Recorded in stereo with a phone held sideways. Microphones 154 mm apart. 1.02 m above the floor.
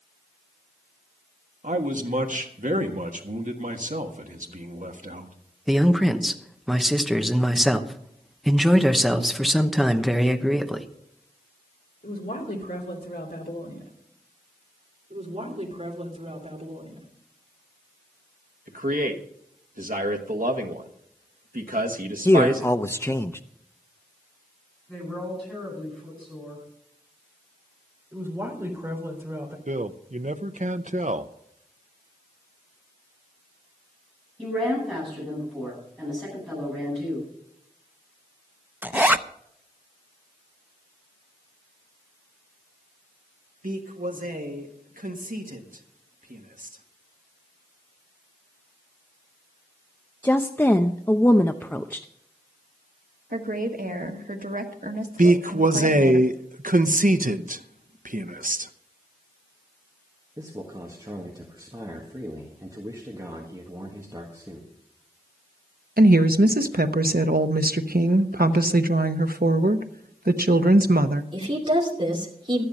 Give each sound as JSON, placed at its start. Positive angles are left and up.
{"t": 1.6, "sound": "a man speaking", "side_deg": -55, "distance_m": 1.5}
{"t": 5.7, "sound": "a man speaking", "side_deg": 0, "distance_m": 1.0}
{"t": 12.0, "sound": "a woman speaking", "side_deg": 80, "distance_m": 2.5}
{"t": 15.1, "sound": "a woman speaking", "side_deg": -45, "distance_m": 3.0}
{"t": 18.7, "sound": "a man speaking", "side_deg": -60, "distance_m": 1.4}
{"t": 22.2, "sound": "a man speaking", "side_deg": 15, "distance_m": 0.6}
{"t": 24.9, "sound": "a woman speaking", "side_deg": 5, "distance_m": 9.0}
{"t": 28.1, "sound": "a woman speaking", "side_deg": -15, "distance_m": 3.5}
{"t": 29.7, "sound": "a man speaking", "side_deg": -50, "distance_m": 0.7}
{"t": 34.4, "sound": "a woman speaking", "side_deg": 0, "distance_m": 9.5}
{"t": 38.8, "sound": "a zipper", "side_deg": -10, "distance_m": 0.5}
{"t": 43.6, "sound": "a man speaking", "side_deg": -60, "distance_m": 1.7}
{"t": 50.2, "sound": "a woman speaking", "side_deg": 15, "distance_m": 0.5}
{"t": 53.3, "sound": "a woman speaking", "side_deg": -65, "distance_m": 1.3}
{"t": 55.2, "sound": "a man speaking", "side_deg": -60, "distance_m": 0.8}
{"t": 60.4, "sound": "a man speaking", "side_deg": -25, "distance_m": 1.6}
{"t": 66.0, "sound": "a woman speaking", "side_deg": -75, "distance_m": 0.8}
{"t": 71.3, "sound": "a woman speaking", "side_deg": -30, "distance_m": 2.5}